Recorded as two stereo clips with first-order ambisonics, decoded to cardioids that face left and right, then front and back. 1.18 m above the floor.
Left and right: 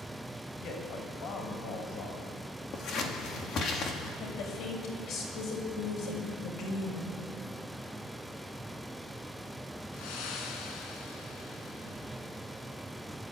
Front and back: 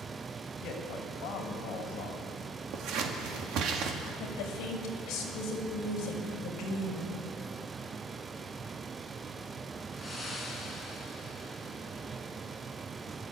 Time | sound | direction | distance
0.6 | a man speaking | 45° left | 6 m
2.7 | scissors | 145° left | 2.5 m
4.2 | a woman speaking | 45° left | 6.5 m
9.9 | breathing | 85° left | 3.5 m